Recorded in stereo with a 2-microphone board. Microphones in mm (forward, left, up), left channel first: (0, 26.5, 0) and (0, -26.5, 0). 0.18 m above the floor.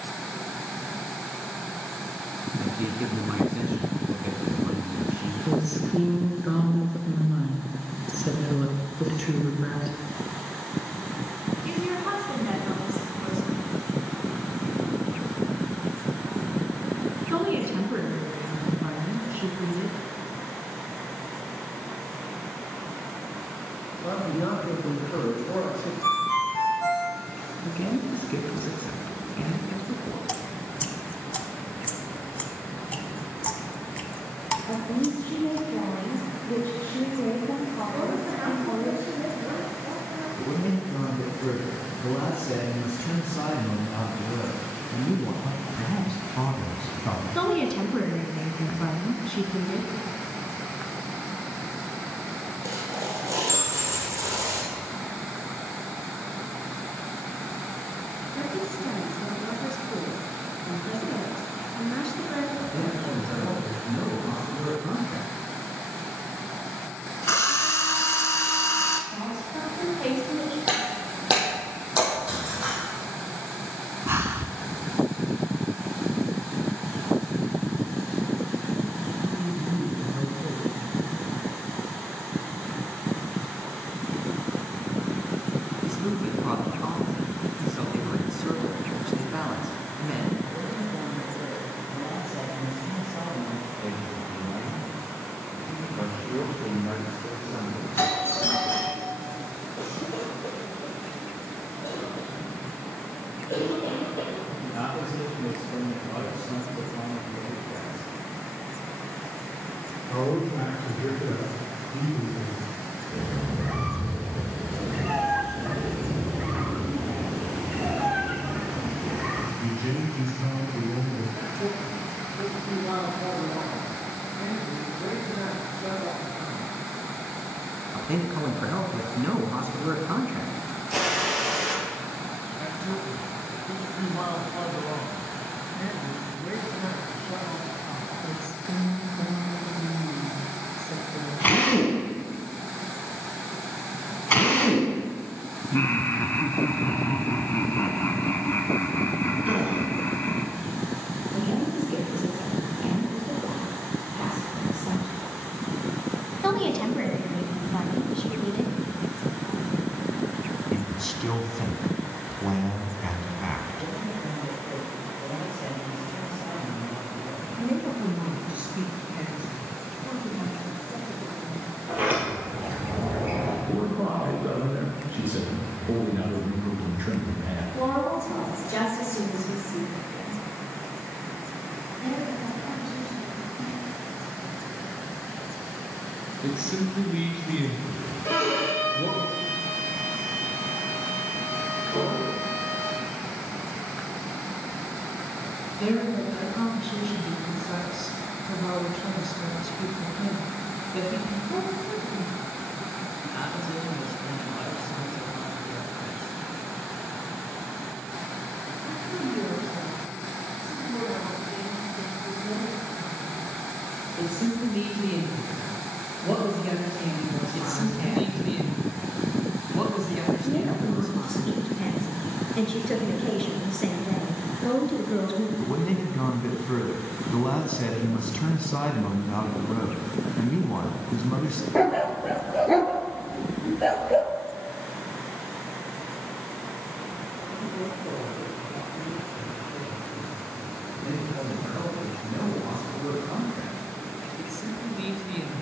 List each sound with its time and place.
2.6 s a man speaking: 40° right (ahead or behind), 1.4 m
5.5 s a woman speaking: 5° right (ahead or behind), 1.8 m
11.7 s a woman speaking: 20° right (ahead or behind), 1.9 m
17.3 s a woman speaking: 40° right (ahead or behind), 1.6 m
24.0 s a man speaking: 55° left (ahead or behind), 2.5 m
26.0 s a ringtone: 50° left (ahead or behind), 3.5 m
27.6 s a woman speaking: 35° left (ahead or behind), 1.6 m
30.3 s dripping: 30° left (ahead or behind), 0.8 m
34.7 s a woman speaking: 35° left (ahead or behind), 5.5 m
37.9 s a woman speaking: 45° right (ahead or behind), 1.8 m
40.4 s a man speaking: 35° left (ahead or behind), 1.7 m
45.4 s a man speaking: 20° left (ahead or behind), 1.3 m
47.4 s a woman speaking: 15° left (ahead or behind), 1.3 m
52.6 s a dropped coin: 80° right, 3 m
58.4 s a woman speaking: 15° left (ahead or behind), 1.6 m
62.6 s a man speaking: 15° right (ahead or behind), 2.5 m
67.3 s a drill: 60° left (ahead or behind), 0.9 m
69.1 s a woman speaking: 15° right (ahead or behind), 5 m
70.7 s breaking glass: 25° right (ahead or behind), 4.5 m
74.1 s breathing: 55° right (ahead or behind), 0.6 m
79.2 s a man speaking: 45° right (ahead or behind), 2 m
85.8 s a woman speaking: 10° right (ahead or behind), 1.4 m
90.5 s a man speaking: centre (ahead or behind), 4 m
93.8 s a man speaking: 35° right (ahead or behind), 5.5 m
98.0 s a doorbell: 45° left (ahead or behind), 2.5 m
99.8 s a cough: 45° left (ahead or behind), 2 m
104.6 s a man speaking: 30° left (ahead or behind), 3.5 m
110.1 s a man speaking: 50° left (ahead or behind), 4.5 m
113.1 s a squeak: 15° right (ahead or behind), 1.6 m
119.6 s a man speaking: 60° right (ahead or behind), 3 m
121.3 s a man speaking: 55° right (ahead or behind), 3.5 m
127.9 s a man speaking: 40° right (ahead or behind), 1.5 m
130.9 s a gunshot: centre (ahead or behind), 4 m
132.6 s a man speaking: 20° left (ahead or behind), 1.1 m
138.2 s a woman speaking: 50° right (ahead or behind), 2.5 m
141.4 s a drill: 35° left (ahead or behind), 1.9 m
145.7 s laughter: 45° left (ahead or behind), 1.4 m
149.4 s a gasp: 35° right (ahead or behind), 1.1 m
151.3 s a woman speaking: 15° right (ahead or behind), 5 m
156.4 s a woman speaking: 15° left (ahead or behind), 1.4 m
160.7 s a man speaking: 5° left (ahead or behind), 1.2 m
163.7 s a man speaking: 20° left (ahead or behind), 4.5 m
167.6 s a woman speaking: 25° right (ahead or behind), 2.5 m
170.0 s a woman speaking: 25° left (ahead or behind), 3 m
171.9 s a sliding door: 35° right (ahead or behind), 3 m
173.7 s a man speaking: 40° right (ahead or behind), 2.5 m
177.7 s a woman speaking: 50° left (ahead or behind), 3 m
182.0 s a woman speaking: 5° left (ahead or behind), 1.9 m
183.6 s a snare drum: centre (ahead or behind), 2.5 m
186.4 s a man speaking: 20° right (ahead or behind), 2.5 m
188.2 s a violin: 50° left (ahead or behind), 2.5 m
191.9 s an explosion: centre (ahead or behind), 5 m
195.8 s a woman speaking: 5° left (ahead or behind), 2 m
201.5 s a woman speaking: 55° left (ahead or behind), 3.5 m
203.2 s a man speaking: 15° left (ahead or behind), 1.9 m
208.8 s a woman speaking: 5° right (ahead or behind), 4 m
214.2 s a man speaking: 20° right (ahead or behind), 4 m
217.5 s a man speaking: 5° right (ahead or behind), 1.7 m
220.4 s a woman speaking: 15° left (ahead or behind), 2 m
225.6 s a man speaking: 25° left (ahead or behind), 1.1 m
231.8 s a dog barking: centre (ahead or behind), 0.9 m
237.4 s a man speaking: 55° left (ahead or behind), 3.5 m
240.9 s a man speaking: 40° right (ahead or behind), 5 m
244.4 s a man speaking: 5° left (ahead or behind), 1.6 m